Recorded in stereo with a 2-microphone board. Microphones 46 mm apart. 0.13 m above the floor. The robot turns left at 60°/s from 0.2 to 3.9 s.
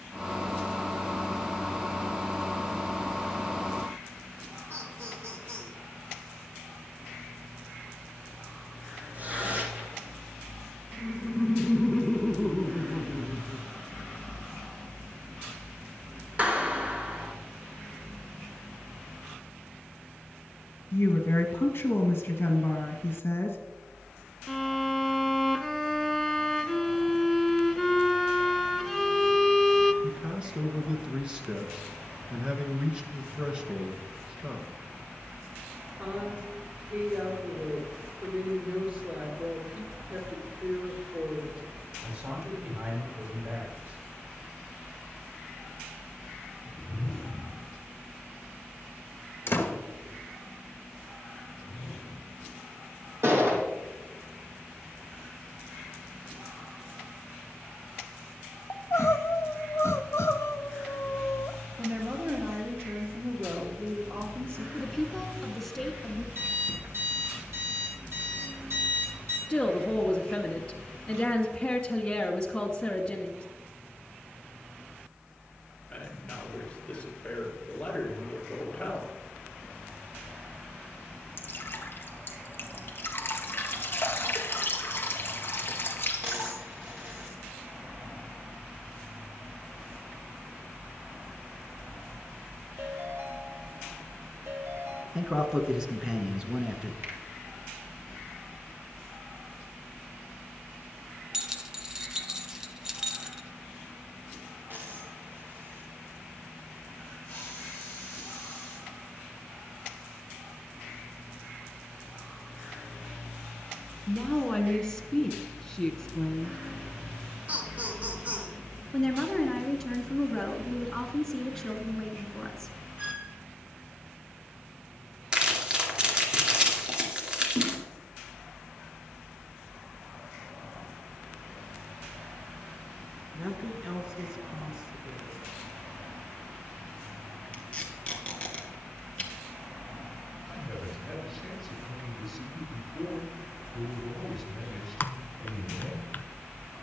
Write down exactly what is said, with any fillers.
You were very punctual, Mister Dunbar, he said. He passed over the three steps, and having reached the threshold, stopped. On eight out of the Forbidden Hills slide, though, he kept it clear for it. I sauntered behind the prison barracks. Still, the hall was effeminate, and Anne's père telière was called Sarah Jennings. And now there's this affair of the letters in the hotel. Pencroft looked at his companions, one after the other. Now I may speak, she exclaimed. When their mother and I returned from a row, we would often see the children waiting for us. Nothing else was possible. I haven't had a chance of coming to see you before, though we've always managed to hang in there.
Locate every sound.
4.7 s laughter: 70° right (ahead or behind), 3.5 m
9.1 s tearing paper: 40° right (ahead or behind), 3 m
10.9 s laughter: 10° left (ahead or behind), 1.2 m
16.4 s a clap: 30° right (ahead or behind), 1.3 m
20.9 s a woman speaking: 60° left (ahead or behind), 2.0 m
24.5 s a violin: 5° left (ahead or behind), 0.7 m
30.0 s a man speaking: 25° right (ahead or behind), 1.5 m
36.0 s a woman speaking: 35° right (ahead or behind), 4 m
42.0 s a man speaking: 40° right (ahead or behind), 5.5 m
46.7 s a whoosh: 20° left (ahead or behind), 0.7 m
49.5 s a door slam: 55° left (ahead or behind), 1.9 m
51.5 s a whoosh: 65° left (ahead or behind), 2 m
53.2 s a gunshot: 70° right (ahead or behind), 3 m
58.7 s crying: 80° left, 0.9 m
61.8 s a woman speaking: 55° right (ahead or behind), 3 m
64.7 s a woman speaking: 5° left (ahead or behind), 1.0 m
66.3 s an alarm clock: 65° right (ahead or behind), 3 m
69.5 s a woman speaking: 15° left (ahead or behind), 1.5 m
75.9 s a man speaking: 20° left (ahead or behind), 3.5 m
81.4 s dripping: 50° left (ahead or behind), 1.4 m
86.2 s a dropped coin: 45° right (ahead or behind), 2.5 m
92.8 s a ringtone: 65° right (ahead or behind), 1.6 m
95.2 s a man speaking: 20° right (ahead or behind), 1.4 m
97.0 s a finger snap: 55° right (ahead or behind), 3 m
101.3 s keys jangling: 15° right (ahead or behind), 0.8 m
104.7 s a dropped coin: 55° right (ahead or behind), 4.5 m
107.2 s a hiss: 25° left (ahead or behind), 5 m
114.1 s a woman speaking: 10° left (ahead or behind), 1.1 m
117.5 s laughter: 35° right (ahead or behind), 2 m
118.9 s a woman speaking: 10° left (ahead or behind), 1.4 m
123.0 s a squeak: 40° right (ahead or behind), 2.5 m
125.3 s crumpling: 25° right (ahead or behind), 2.5 m
127.5 s a splash: 25° right (ahead or behind), 0.7 m
133.3 s a woman speaking: 20° right (ahead or behind), 1.5 m
137.5 s tape being pulled: 25° left (ahead or behind), 2.0 m
140.5 s a man speaking: 10° right (ahead or behind), 2.5 m
145.0 s typing on a keyboard: 45° left (ahead or behind), 0.5 m